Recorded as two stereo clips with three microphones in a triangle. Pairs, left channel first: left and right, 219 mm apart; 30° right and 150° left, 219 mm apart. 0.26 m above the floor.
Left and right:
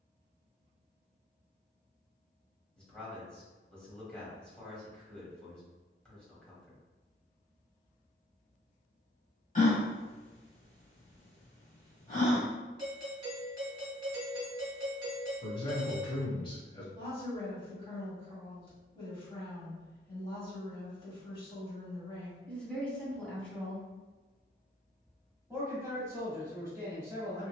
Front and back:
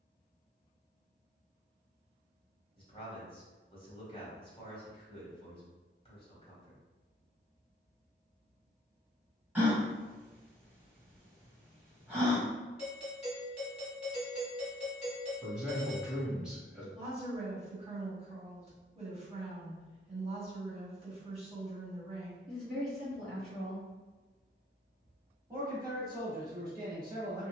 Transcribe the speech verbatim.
His province was to look out as far as he could for his personal comfort. For example, dreams as Lazarev, the colonel called with a frown, and Lazarev, the first soldier in the rank. It is very simple, after all. Four Confederate soldiers who were standing several hundred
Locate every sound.
2.8 s a man speaking: 10° left, 1.5 m
9.6 s a gasp: 75° left, 1.3 m
12.8 s a doorbell: 45° right, 1.5 m
15.4 s a man speaking: 70° left, 1.2 m
16.9 s a woman speaking: 130° left, 1.7 m
22.5 s a woman speaking: 165° left, 1.6 m
25.5 s a man speaking: 155° right, 1.1 m